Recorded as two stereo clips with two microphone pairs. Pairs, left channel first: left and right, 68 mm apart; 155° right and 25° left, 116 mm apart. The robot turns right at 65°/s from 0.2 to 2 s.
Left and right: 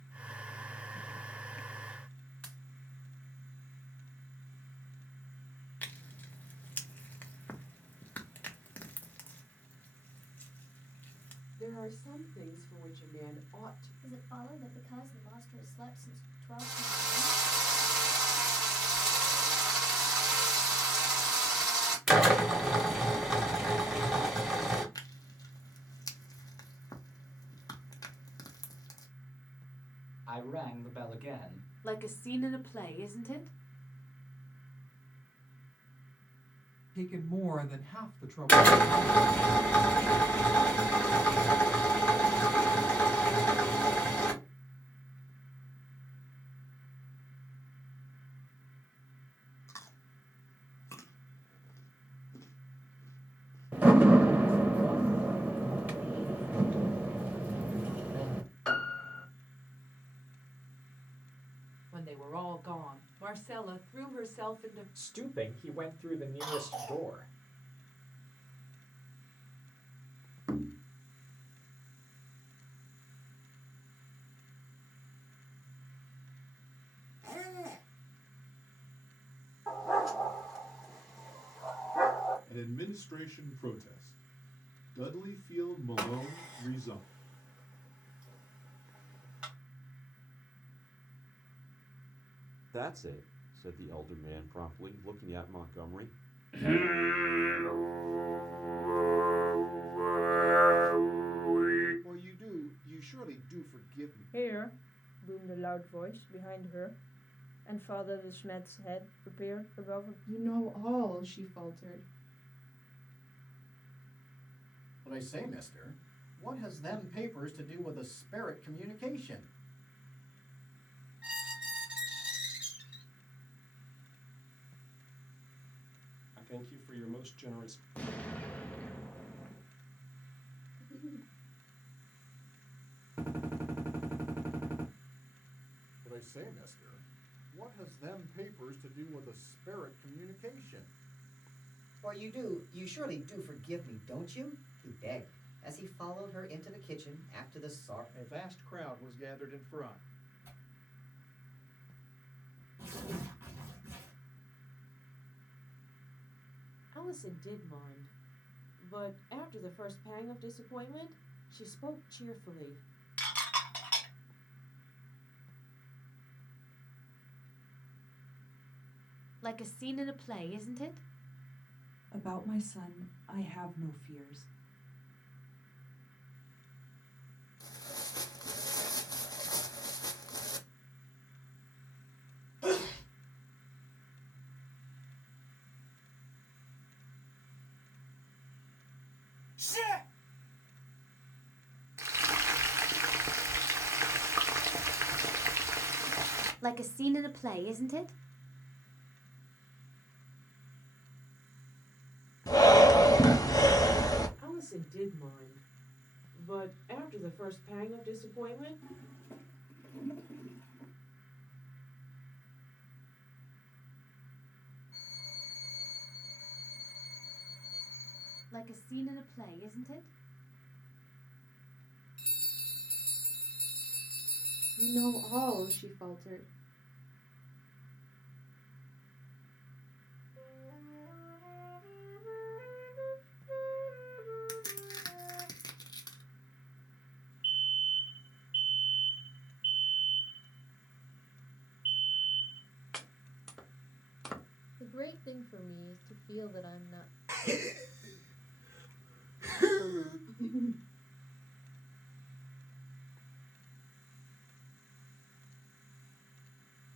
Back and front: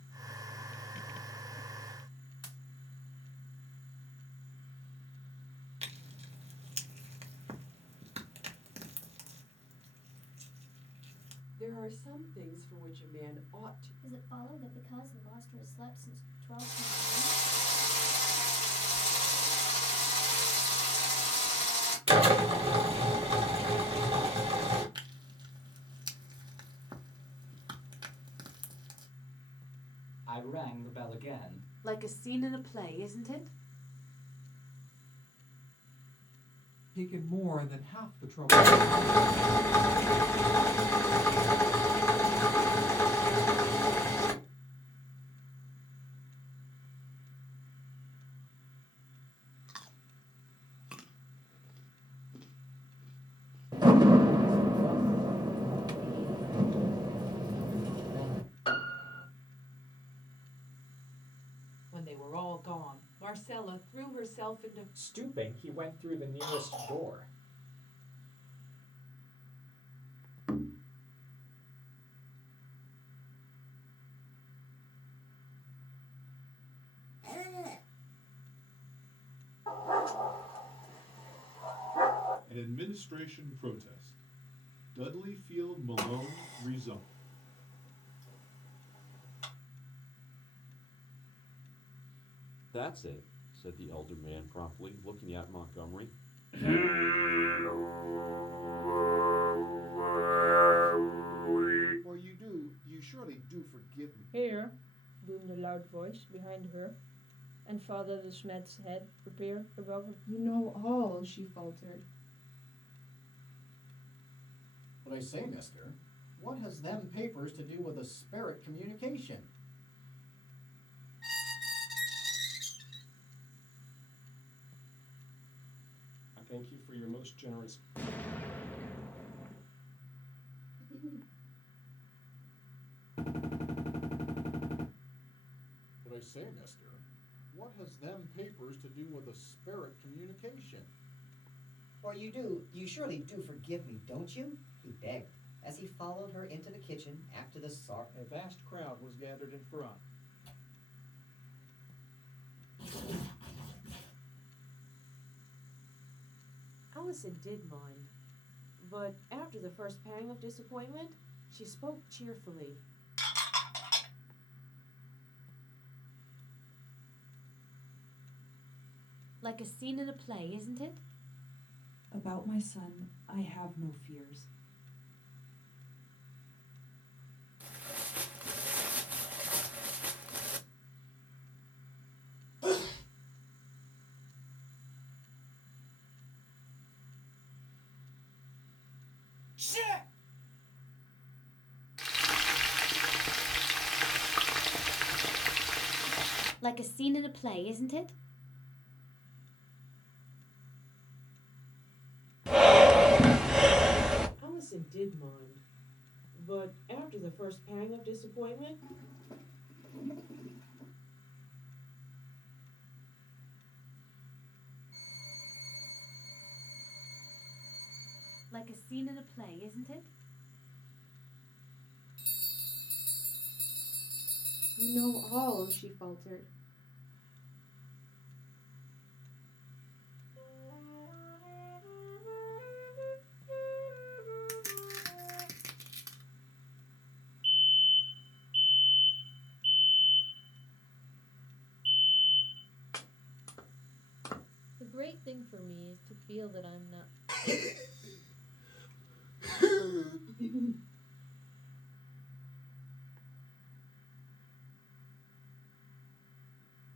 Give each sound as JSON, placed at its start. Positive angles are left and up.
{"t": 2.4, "sound": "a pop", "azimuth_deg": 170, "distance_m": 2.0}
{"t": 5.8, "sound": "tearing paper", "azimuth_deg": 25, "distance_m": 0.7}
{"t": 11.6, "sound": "a woman speaking", "azimuth_deg": 70, "distance_m": 1.0}
{"t": 14.0, "sound": "a woman speaking", "azimuth_deg": 180, "distance_m": 2.5}
{"t": 16.6, "sound": "a drill", "azimuth_deg": -170, "distance_m": 2.0}
{"t": 22.1, "sound": "a drill", "azimuth_deg": -5, "distance_m": 1.1}
{"t": 24.9, "sound": "tearing paper", "azimuth_deg": 75, "distance_m": 0.7}
{"t": 30.3, "sound": "a man speaking", "azimuth_deg": -160, "distance_m": 1.8}
{"t": 31.8, "sound": "a woman speaking", "azimuth_deg": 145, "distance_m": 0.9}
{"t": 37.0, "sound": "a woman speaking", "azimuth_deg": 180, "distance_m": 2.5}
{"t": 38.5, "sound": "a drill", "azimuth_deg": 150, "distance_m": 1.1}
{"t": 49.7, "sound": "chewing", "azimuth_deg": 105, "distance_m": 0.5}
{"t": 53.7, "sound": "a door slam", "azimuth_deg": -25, "distance_m": 0.7}
{"t": 58.6, "sound": "a piano", "azimuth_deg": 175, "distance_m": 2.0}
{"t": 61.9, "sound": "a woman speaking", "azimuth_deg": -150, "distance_m": 1.3}
{"t": 65.0, "sound": "a man speaking", "azimuth_deg": 0, "distance_m": 0.8}
{"t": 66.4, "sound": "a cough", "azimuth_deg": 180, "distance_m": 1.5}
{"t": 70.5, "sound": "knocking", "azimuth_deg": -55, "distance_m": 0.6}
{"t": 77.2, "sound": "a squeak", "azimuth_deg": -130, "distance_m": 1.4}
{"t": 79.7, "sound": "a dog barking", "azimuth_deg": 180, "distance_m": 1.6}
{"t": 82.5, "sound": "a man speaking", "azimuth_deg": 55, "distance_m": 1.0}
{"t": 86.0, "sound": "a crack", "azimuth_deg": -165, "distance_m": 1.6}
{"t": 92.7, "sound": "a man speaking", "azimuth_deg": -120, "distance_m": 0.6}
{"t": 96.5, "sound": "singing", "azimuth_deg": 175, "distance_m": 1.1}
{"t": 102.0, "sound": "a man speaking", "azimuth_deg": -10, "distance_m": 0.6}
{"t": 104.3, "sound": "a woman speaking", "azimuth_deg": 35, "distance_m": 0.6}
{"t": 110.3, "sound": "a woman speaking", "azimuth_deg": 180, "distance_m": 1.0}
{"t": 115.0, "sound": "a man speaking", "azimuth_deg": 175, "distance_m": 2.0}
{"t": 121.2, "sound": "a squeak", "azimuth_deg": -60, "distance_m": 0.9}
{"t": 126.4, "sound": "a man speaking", "azimuth_deg": -175, "distance_m": 0.8}
{"t": 128.0, "sound": "an explosion", "azimuth_deg": 145, "distance_m": 0.6}
{"t": 130.8, "sound": "a giggle", "azimuth_deg": 30, "distance_m": 1.4}
{"t": 133.2, "sound": "a gunshot", "azimuth_deg": -145, "distance_m": 1.0}
{"t": 136.1, "sound": "a man speaking", "azimuth_deg": -135, "distance_m": 0.8}
{"t": 142.0, "sound": "a man speaking", "azimuth_deg": -175, "distance_m": 2.0}
{"t": 148.1, "sound": "a man speaking", "azimuth_deg": 180, "distance_m": 1.1}
{"t": 150.4, "sound": "tearing paper", "azimuth_deg": -140, "distance_m": 1.9}
{"t": 156.9, "sound": "a woman speaking", "azimuth_deg": 90, "distance_m": 0.7}
{"t": 163.2, "sound": "dishes clattering", "azimuth_deg": 150, "distance_m": 0.9}
{"t": 169.4, "sound": "a woman speaking", "azimuth_deg": 10, "distance_m": 0.5}
{"t": 172.1, "sound": "a woman speaking", "azimuth_deg": -165, "distance_m": 0.9}
{"t": 177.6, "sound": "tearing paper", "azimuth_deg": 105, "distance_m": 0.6}
{"t": 182.6, "sound": "a sneeze", "azimuth_deg": 160, "distance_m": 1.3}
{"t": 189.6, "sound": "a shout", "azimuth_deg": 40, "distance_m": 1.1}
{"t": 192.0, "sound": "frying", "azimuth_deg": -65, "distance_m": 0.5}
{"t": 196.6, "sound": "a woman speaking", "azimuth_deg": -130, "distance_m": 0.5}
{"t": 202.5, "sound": "breathing", "azimuth_deg": 115, "distance_m": 0.6}
{"t": 204.4, "sound": "a woman speaking", "azimuth_deg": -165, "distance_m": 2.0}
{"t": 208.8, "sound": "a toilet flushing", "azimuth_deg": 150, "distance_m": 0.8}
{"t": 214.9, "sound": "a violin", "azimuth_deg": 45, "distance_m": 1.4}
{"t": 218.5, "sound": "a woman speaking", "azimuth_deg": 130, "distance_m": 0.6}
{"t": 222.2, "sound": "a bell", "azimuth_deg": 10, "distance_m": 0.9}
{"t": 224.8, "sound": "a woman speaking", "azimuth_deg": -120, "distance_m": 0.6}
{"t": 230.4, "sound": "a flute", "azimuth_deg": -170, "distance_m": 2.0}
{"t": 234.5, "sound": "a crack", "azimuth_deg": 90, "distance_m": 0.6}
{"t": 237.4, "sound": "a fire alarm", "azimuth_deg": -160, "distance_m": 2.5}
{"t": 242.9, "sound": "chopping", "azimuth_deg": 175, "distance_m": 0.7}
{"t": 244.8, "sound": "a woman speaking", "azimuth_deg": 65, "distance_m": 0.6}
{"t": 247.3, "sound": "a gasp", "azimuth_deg": -120, "distance_m": 0.9}
{"t": 250.3, "sound": "a giggle", "azimuth_deg": 50, "distance_m": 1.3}